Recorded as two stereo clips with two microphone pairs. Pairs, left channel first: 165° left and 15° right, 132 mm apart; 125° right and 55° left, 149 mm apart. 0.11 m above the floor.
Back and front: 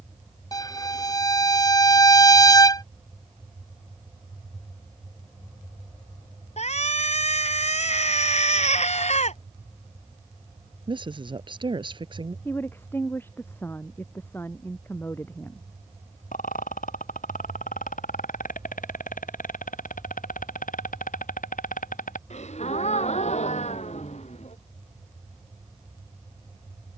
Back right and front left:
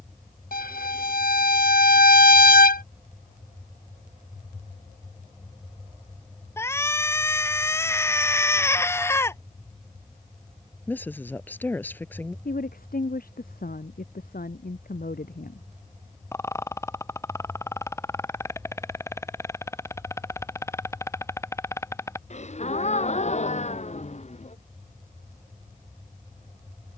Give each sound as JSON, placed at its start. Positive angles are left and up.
{"t": 0.5, "sound": "a violin", "azimuth_deg": -135}
{"t": 6.6, "sound": "a shout", "azimuth_deg": 165}
{"t": 10.9, "sound": "a woman speaking", "azimuth_deg": -50}
{"t": 12.4, "sound": "a woman speaking", "azimuth_deg": -120}
{"t": 16.3, "sound": "a rattle", "azimuth_deg": 165}
{"t": 22.3, "sound": "a gasp", "azimuth_deg": -165}